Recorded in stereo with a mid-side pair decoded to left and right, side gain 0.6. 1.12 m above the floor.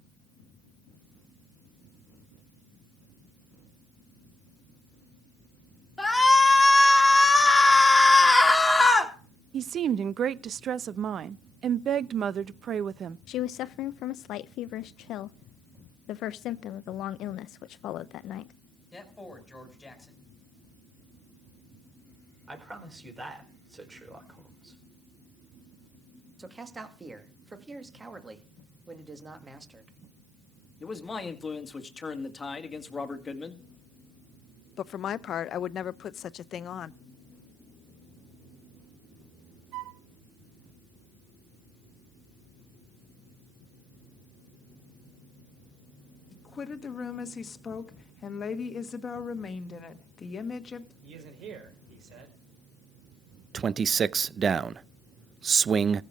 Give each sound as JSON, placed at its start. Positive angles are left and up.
{"t": 6.0, "sound": "a shout", "azimuth_deg": 10, "distance_m": 3.0}
{"t": 9.5, "sound": "a woman speaking", "azimuth_deg": -45, "distance_m": 0.6}
{"t": 13.3, "sound": "a woman speaking", "azimuth_deg": 60, "distance_m": 0.5}
{"t": 18.9, "sound": "a man speaking", "azimuth_deg": 15, "distance_m": 4.0}
{"t": 22.5, "sound": "a man speaking", "azimuth_deg": -20, "distance_m": 4.5}
{"t": 26.4, "sound": "a man speaking", "azimuth_deg": -20, "distance_m": 2.5}
{"t": 30.8, "sound": "a man speaking", "azimuth_deg": 25, "distance_m": 2.0}
{"t": 34.8, "sound": "a woman speaking", "azimuth_deg": 50, "distance_m": 0.6}
{"t": 39.7, "sound": "a flute", "azimuth_deg": -70, "distance_m": 0.6}
{"t": 46.3, "sound": "a woman speaking", "azimuth_deg": 30, "distance_m": 1.4}
{"t": 51.0, "sound": "a man speaking", "azimuth_deg": -55, "distance_m": 5.0}
{"t": 53.5, "sound": "a man speaking", "azimuth_deg": -35, "distance_m": 0.6}